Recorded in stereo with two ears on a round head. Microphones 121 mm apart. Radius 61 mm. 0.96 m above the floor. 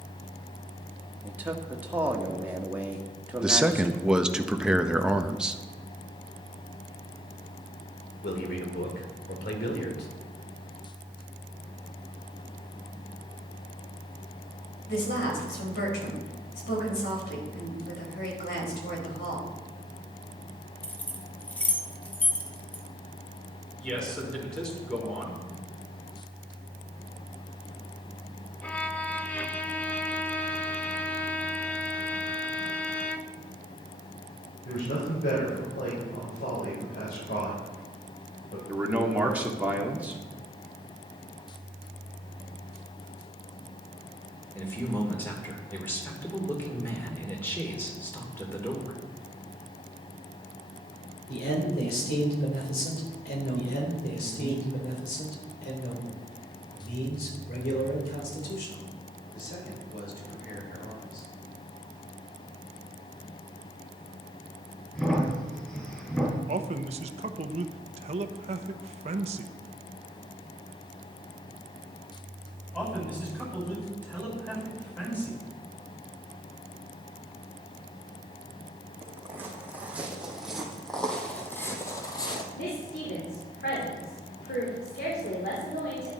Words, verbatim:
They took the tall young man away to a The second was to prepare their arms. Will he read a book or play billiards? This last was from Bertram, spoken softly and with a hurried glance toward the hall. Yes, said the hypnotist, go on. There's nothing better for playing on folly than past crime. But there were no marks of violence. In a few moments after, a respectable-looking man in a chaise stopped at the door. Yen, the esteemed beneficent, and no yen, the esteemed beneficent, and no means regular and constitutional. The second was to prepare your arms. Often this is coupled with telepathic fancy. Often this is coupled with telepathic fancy. Miss Stevens' presence proved scarcely less annoying to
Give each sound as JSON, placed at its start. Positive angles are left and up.
{"t": 1.2, "sound": "a man speaking", "side_deg": -15, "distance_m": 1.5}
{"t": 3.4, "sound": "a man speaking", "side_deg": -5, "distance_m": 0.8}
{"t": 8.2, "sound": "a man speaking", "side_deg": 80, "distance_m": 3.0}
{"t": 14.9, "sound": "a woman speaking", "side_deg": 85, "distance_m": 4.5}
{"t": 20.8, "sound": "keys jangling", "side_deg": 10, "distance_m": 1.4}
{"t": 23.8, "sound": "a man speaking", "side_deg": 5, "distance_m": 4.0}
{"t": 28.6, "sound": "a violin", "side_deg": 10, "distance_m": 0.6}
{"t": 34.6, "sound": "a man speaking", "side_deg": 65, "distance_m": 4.0}
{"t": 38.7, "sound": "a man speaking", "side_deg": -10, "distance_m": 1.8}
{"t": 44.5, "sound": "a man speaking", "side_deg": 15, "distance_m": 2.5}
{"t": 51.3, "sound": "a man speaking", "side_deg": 80, "distance_m": 4.0}
{"t": 53.5, "sound": "a man speaking", "side_deg": 70, "distance_m": 3.5}
{"t": 59.3, "sound": "a man speaking", "side_deg": 65, "distance_m": 5.0}
{"t": 65.0, "sound": "a crack", "side_deg": 5, "distance_m": 6.0}
{"t": 66.5, "sound": "a man speaking", "side_deg": -50, "distance_m": 0.9}
{"t": 72.7, "sound": "a man speaking", "side_deg": 15, "distance_m": 5.5}
{"t": 79.0, "sound": "footsteps", "side_deg": -20, "distance_m": 3.5}
{"t": 82.6, "sound": "a woman speaking", "side_deg": 70, "distance_m": 2.5}